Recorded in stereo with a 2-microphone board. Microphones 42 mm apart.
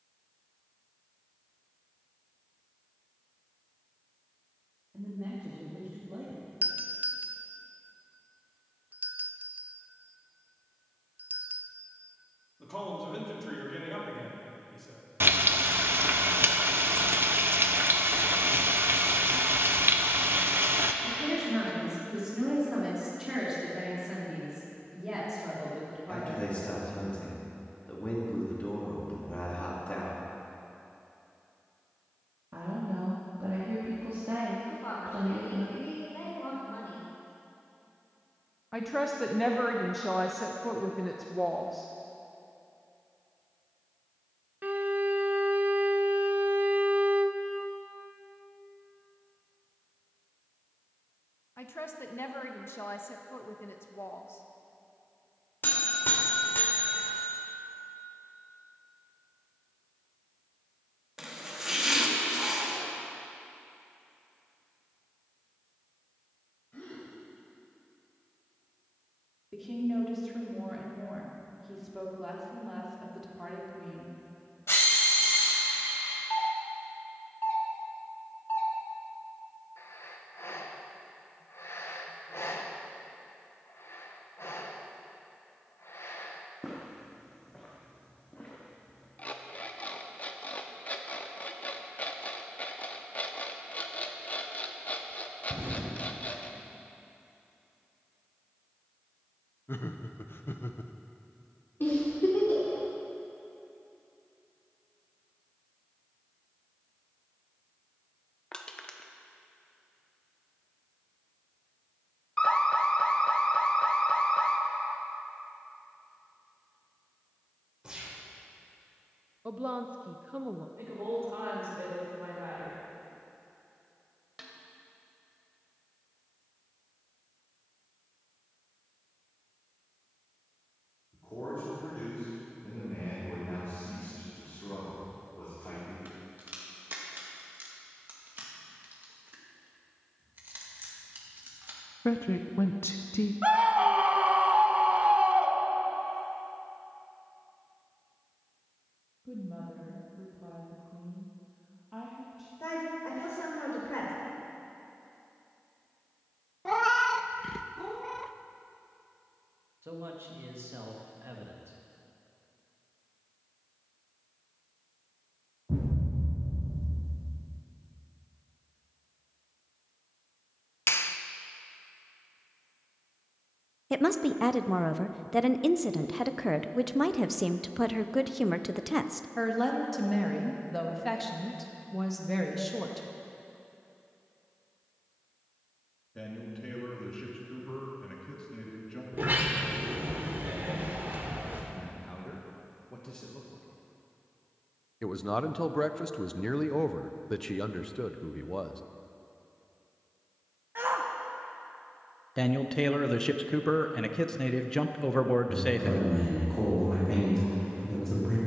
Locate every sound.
4.9 s a man speaking: 80° right, 2.5 m
6.6 s a doorbell: 40° right (ahead or behind), 0.6 m
12.6 s a man speaking: 5° left (ahead or behind), 3.5 m
15.2 s frying: 60° right (ahead or behind), 0.7 m
21.0 s a woman speaking: 15° right (ahead or behind), 3.5 m
26.1 s a man speaking: 35° left (ahead or behind), 3.5 m
32.5 s a woman speaking: 85° right, 2 m
34.6 s a woman speaking: 70° left (ahead or behind), 4 m
38.7 s a woman speaking: centre (ahead or behind), 0.8 m
44.6 s a violin: 45° right (ahead or behind), 0.6 m
51.6 s a woman speaking: 70° left (ahead or behind), 1.2 m
55.6 s a buzzer: 55° left (ahead or behind), 4 m
61.2 s chopping: 10° right (ahead or behind), 2 m
66.7 s a gasp: 45° left (ahead or behind), 3.5 m
69.5 s a woman speaking: 5° right (ahead or behind), 3 m
74.7 s a drill: 80° left, 4 m
76.3 s a doorbell: 60° left (ahead or behind), 1.8 m
79.8 s breathing: 75° left (ahead or behind), 1.1 m
86.6 s footsteps: 10° right (ahead or behind), 3.5 m; by 89.1 s 50° left (ahead or behind), 4 m
89.2 s an alarm clock: 35° left (ahead or behind), 0.9 m
95.5 s an explosion: 55° right (ahead or behind), 2.5 m
99.7 s laughter: 65° left (ahead or behind), 0.9 m
101.8 s a giggle: 65° left (ahead or behind), 4 m
108.5 s crushing: 20° left (ahead or behind), 1.0 m
112.4 s an alarm: 25° left (ahead or behind), 1.0 m
117.8 s a gunshot: 20° right (ahead or behind), 5 m
119.5 s a woman speaking: 30° right (ahead or behind), 0.5 m
120.8 s a woman speaking: 80° right, 4 m
124.4 s a snare drum: 10° right (ahead or behind), 2.5 m
131.1 s a man speaking: 60° left (ahead or behind), 4 m
136.1 s a crack: 50° right (ahead or behind), 2.0 m
142.1 s a woman speaking: 70° left (ahead or behind), 0.5 m
143.4 s a scream: 30° right (ahead or behind), 0.6 m
149.2 s a woman speaking: 10° right (ahead or behind), 1.6 m
152.6 s a woman speaking: 85° left, 4 m
156.7 s a cat meowing: 5° left (ahead or behind), 0.5 m
159.8 s a man speaking: 75° right (ahead or behind), 1.9 m
165.7 s a thud: 65° right (ahead or behind), 5.5 m
170.9 s a clap: 70° left (ahead or behind), 0.5 m
173.9 s a woman speaking: centre (ahead or behind), 0.5 m
179.4 s a woman speaking: 5° left (ahead or behind), 1.2 m
186.2 s a man speaking: 15° left (ahead or behind), 2.5 m
189.1 s a sliding door: 55° right (ahead or behind), 1.5 m
191.7 s a man speaking: 15° left (ahead or behind), 1.5 m
195.0 s a man speaking: 10° left (ahead or behind), 0.6 m
200.8 s a shout: 55° right (ahead or behind), 1.1 m
202.4 s a man speaking: 15° left (ahead or behind), 0.8 m
205.5 s a man speaking: 10° left (ahead or behind), 3 m